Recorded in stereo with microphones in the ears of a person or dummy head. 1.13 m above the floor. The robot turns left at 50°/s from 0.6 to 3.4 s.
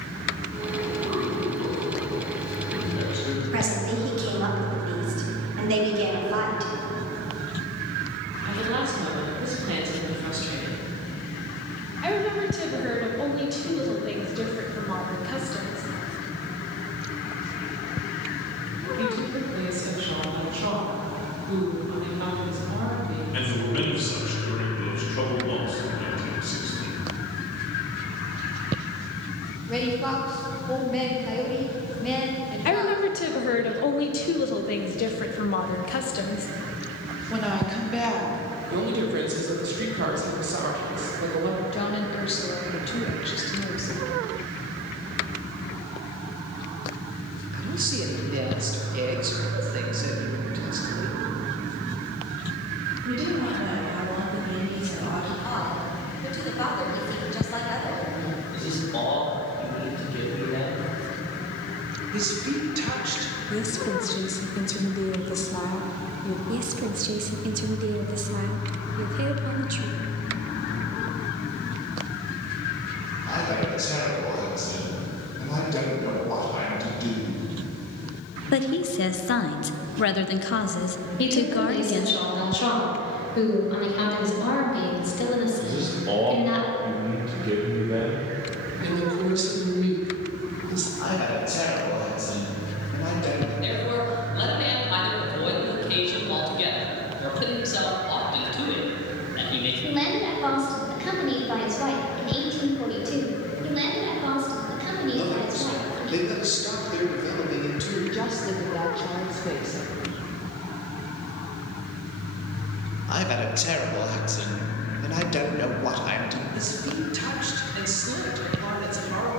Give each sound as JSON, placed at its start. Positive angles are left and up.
{"t": 0.9, "sound": "a man speaking", "azimuth_deg": -125, "distance_m": 2.5}
{"t": 3.5, "sound": "a woman speaking", "side_deg": -80, "distance_m": 1.8}
{"t": 8.4, "sound": "a woman speaking", "side_deg": -65, "distance_m": 2.0}
{"t": 12.0, "sound": "a woman speaking", "side_deg": 0, "distance_m": 1.4}
{"t": 19.0, "sound": "a woman speaking", "side_deg": -65, "distance_m": 1.9}
{"t": 23.3, "sound": "a man speaking", "side_deg": 75, "distance_m": 3.0}
{"t": 29.7, "sound": "a woman speaking", "side_deg": 5, "distance_m": 0.8}
{"t": 32.6, "sound": "a woman speaking", "side_deg": 55, "distance_m": 0.5}
{"t": 37.3, "sound": "a woman speaking", "side_deg": -5, "distance_m": 1.3}
{"t": 38.7, "sound": "a woman speaking", "side_deg": -55, "distance_m": 1.1}
{"t": 41.7, "sound": "a woman speaking", "side_deg": 35, "distance_m": 0.7}
{"t": 47.5, "sound": "a man speaking", "side_deg": -40, "distance_m": 0.9}
{"t": 53.0, "sound": "a woman speaking", "side_deg": -50, "distance_m": 1.4}
{"t": 55.4, "sound": "a woman speaking", "side_deg": 15, "distance_m": 1.6}
{"t": 58.5, "sound": "a man speaking", "side_deg": 50, "distance_m": 2.5}
{"t": 62.1, "sound": "a woman speaking", "side_deg": -55, "distance_m": 1.5}
{"t": 63.5, "sound": "a woman speaking", "side_deg": 20, "distance_m": 0.6}
{"t": 66.5, "sound": "a woman speaking", "side_deg": -40, "distance_m": 0.5}
{"t": 73.2, "sound": "a man speaking", "side_deg": 20, "distance_m": 1.7}
{"t": 78.5, "sound": "a woman speaking", "side_deg": 60, "distance_m": 0.5}
{"t": 81.2, "sound": "a woman speaking", "side_deg": 60, "distance_m": 2.0}
{"t": 85.6, "sound": "a man speaking", "side_deg": -25, "distance_m": 0.8}
{"t": 88.8, "sound": "a woman speaking", "side_deg": -65, "distance_m": 1.7}
{"t": 91.0, "sound": "a man speaking", "side_deg": 80, "distance_m": 1.1}
{"t": 93.6, "sound": "a man speaking", "side_deg": 45, "distance_m": 1.5}
{"t": 99.8, "sound": "a woman speaking", "side_deg": 0, "distance_m": 1.7}
{"t": 103.6, "sound": "a woman speaking", "side_deg": -35, "distance_m": 1.5}
{"t": 105.1, "sound": "a man speaking", "side_deg": 40, "distance_m": 1.9}
{"t": 108.1, "sound": "a woman speaking", "side_deg": 5, "distance_m": 0.6}
{"t": 113.1, "sound": "a man speaking", "side_deg": 45, "distance_m": 0.8}
{"t": 116.5, "sound": "a woman speaking", "side_deg": -70, "distance_m": 1.3}